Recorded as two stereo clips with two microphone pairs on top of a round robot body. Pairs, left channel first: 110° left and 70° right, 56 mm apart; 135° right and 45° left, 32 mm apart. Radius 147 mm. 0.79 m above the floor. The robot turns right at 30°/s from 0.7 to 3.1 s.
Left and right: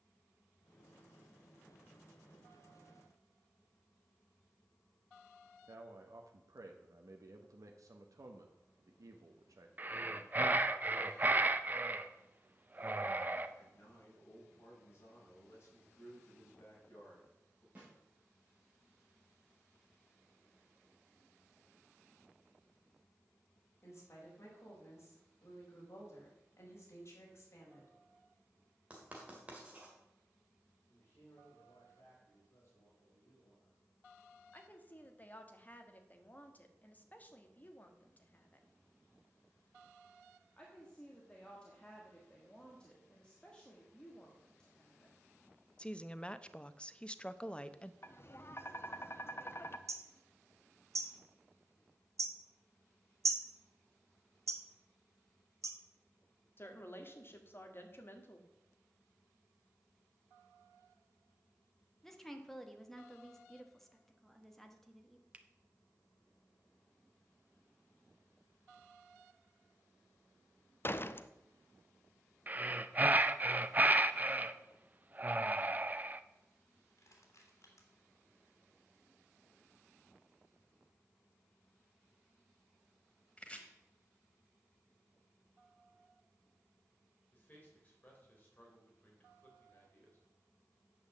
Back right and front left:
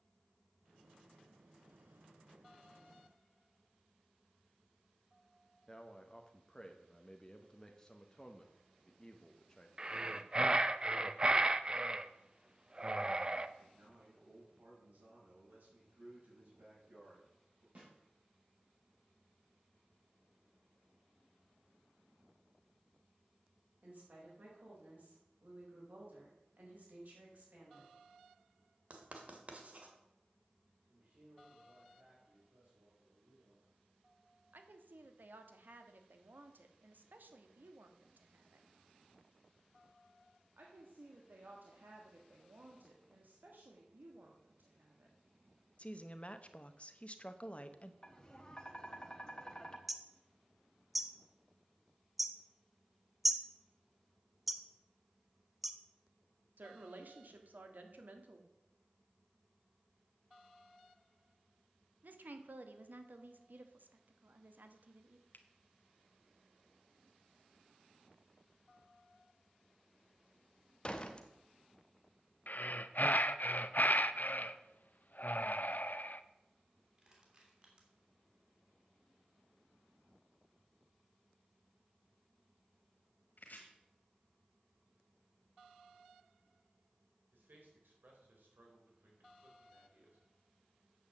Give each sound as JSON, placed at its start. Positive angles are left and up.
{"t": 5.7, "sound": "a man speaking", "azimuth_deg": -60, "distance_m": 1.1}
{"t": 9.8, "sound": "breathing", "azimuth_deg": -10, "distance_m": 0.8}
{"t": 13.6, "sound": "a man speaking", "azimuth_deg": 65, "distance_m": 5.5}
{"t": 17.8, "sound": "a snare drum", "azimuth_deg": 0, "distance_m": 5.0}
{"t": 23.8, "sound": "a woman speaking", "azimuth_deg": 75, "distance_m": 5.0}
{"t": 28.9, "sound": "writing", "azimuth_deg": -5, "distance_m": 1.8}
{"t": 30.9, "sound": "a man speaking", "azimuth_deg": 70, "distance_m": 4.5}
{"t": 34.5, "sound": "a woman speaking", "azimuth_deg": 55, "distance_m": 1.4}
{"t": 40.6, "sound": "a woman speaking", "azimuth_deg": 40, "distance_m": 1.7}
{"t": 45.8, "sound": "a woman speaking", "azimuth_deg": 175, "distance_m": 0.8}
{"t": 48.0, "sound": "tapping", "azimuth_deg": 155, "distance_m": 0.9}
{"t": 49.9, "sound": "hammering", "azimuth_deg": -40, "distance_m": 1.0}
{"t": 56.6, "sound": "a woman speaking", "azimuth_deg": 65, "distance_m": 1.6}
{"t": 62.0, "sound": "a woman speaking", "azimuth_deg": 30, "distance_m": 1.3}
{"t": 65.3, "sound": "a finger snap", "azimuth_deg": -140, "distance_m": 1.1}
{"t": 70.8, "sound": "a door slam", "azimuth_deg": 160, "distance_m": 0.6}
{"t": 72.5, "sound": "breathing", "azimuth_deg": -135, "distance_m": 0.7}
{"t": 77.0, "sound": "crushing", "azimuth_deg": 100, "distance_m": 3.0}
{"t": 83.4, "sound": "chopping", "azimuth_deg": -175, "distance_m": 1.3}
{"t": 87.3, "sound": "a man speaking", "azimuth_deg": 50, "distance_m": 3.5}